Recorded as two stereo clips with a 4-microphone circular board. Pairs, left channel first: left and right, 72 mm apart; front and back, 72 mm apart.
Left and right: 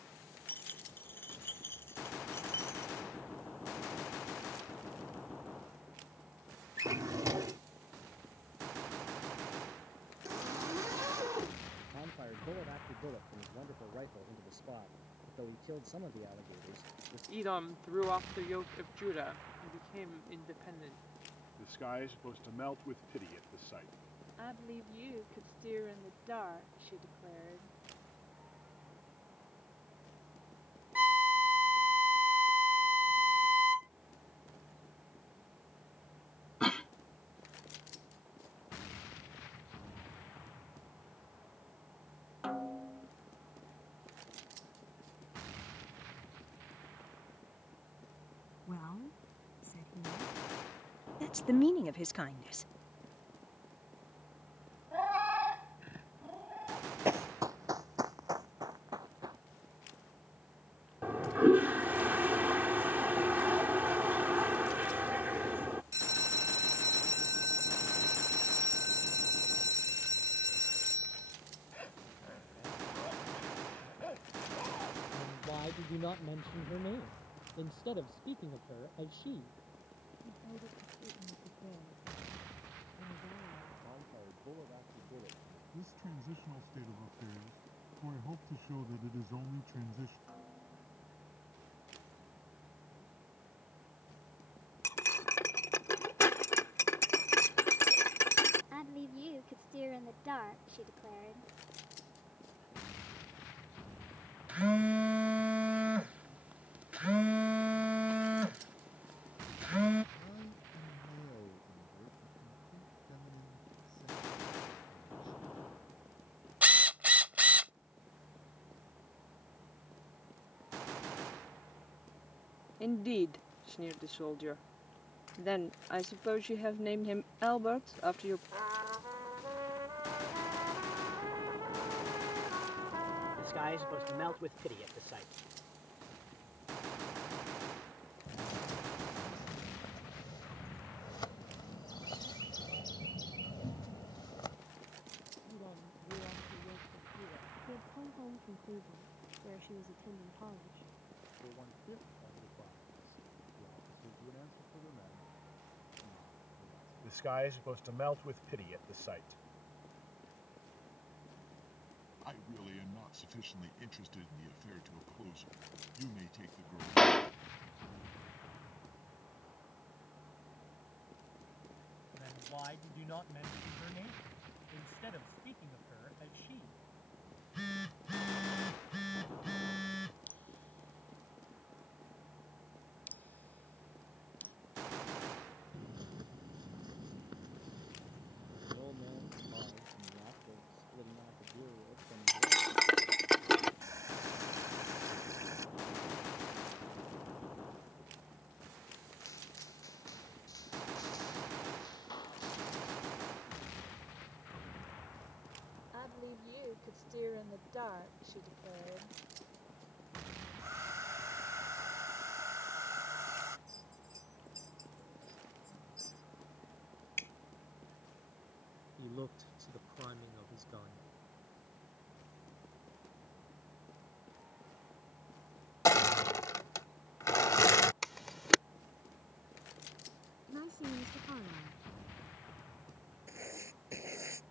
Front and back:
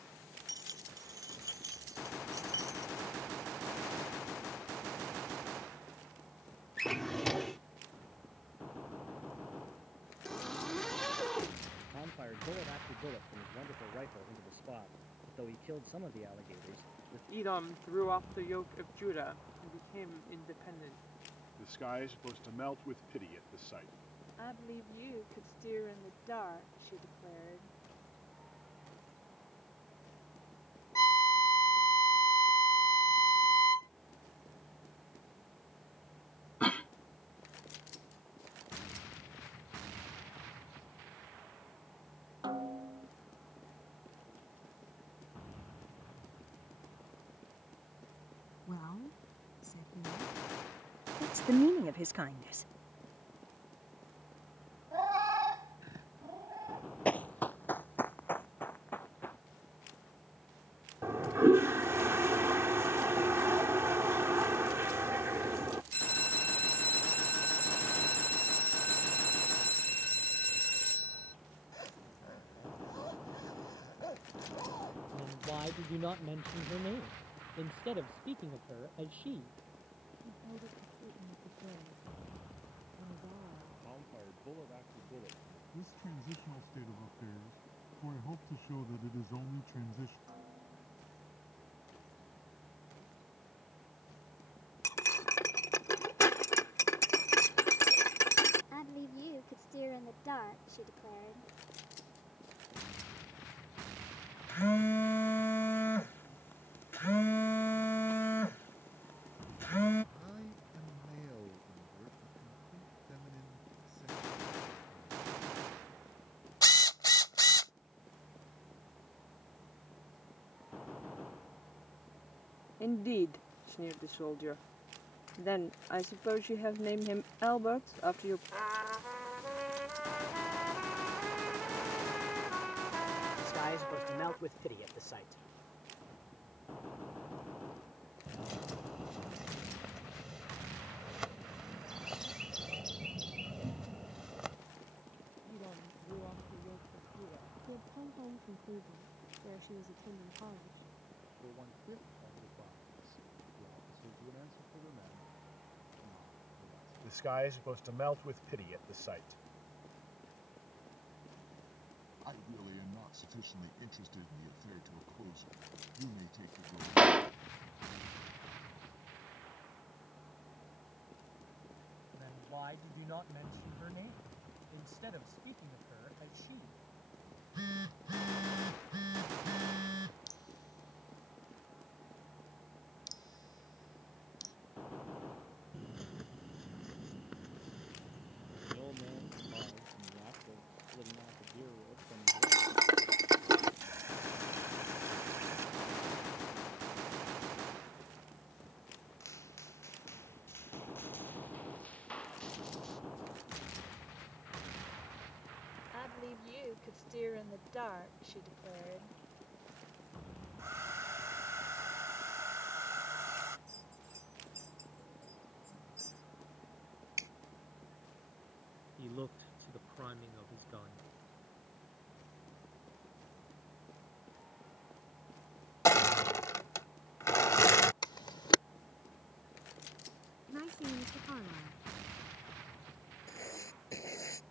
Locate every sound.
0.5 s keys jangling: 150° left; by 3.1 s 140° left
6.8 s a drawer: 85° right
10.2 s a zipper: 80° right
11.9 s a man speaking: 110° right
17.3 s a woman speaking: 20° right
21.6 s a man speaking: 55° left
24.4 s a woman speaking: 30° right
30.9 s a violin: 15° right
36.6 s a cough: 30° left
42.4 s a snare drum: 170° right
48.7 s a woman speaking: 30° left
51.2 s a woman speaking: 165° left
54.9 s a cat meowing: 155° right
57.0 s running footsteps: 60° right
61.0 s a toilet flushing: 145° right
65.9 s a bell: 60° right
71.7 s a zipper: 20° left
75.1 s a woman speaking: 110° left
80.2 s a woman speaking: 145° left
83.8 s a man speaking: 95° right
85.7 s a man speaking: 45° right
90.3 s a snare drum: 165° right
94.8 s cutlery clinking: 45° left
98.7 s a woman speaking: 25° right
104.5 s a phone buzzing: 30° right
110.1 s a man speaking: 95° left
116.6 s a drill: 20° right
122.8 s a woman speaking: 15° left
128.5 s a trumpet: 95° right
133.4 s a man speaking: 30° right
138.3 s a bird: 100° left
143.6 s a cupboard door: 130° left
145.4 s a woman speaking: 60° left
147.7 s a woman speaking: 145° right
151.4 s a man speaking: 145° left
157.0 s a man speaking: 140° right
162.2 s a man speaking: 175° right
167.0 s a gunshot: 155° left
172.1 s a woman speaking: 150° left
177.3 s a phone buzzing: straight behind
180.3 s dripping: 25° left
185.7 s a bird: 95° right
188.7 s a man speaking: 110° right
192.3 s cutlery clinking: 175° left
193.8 s a running tap: 130° right
199.2 s footsteps: 45° left; by 203.0 s 85° left
205.9 s a woman speaking: 95° right
210.6 s a hair dryer: 135° right
213.7 s a bell: 130° right
217.2 s dripping: 145° left
219.0 s a man speaking: 115° right
225.8 s crushing: 45° left
228.0 s a camera shutter: 5° left
230.5 s a woman speaking: 105° right
233.3 s writing: 40° right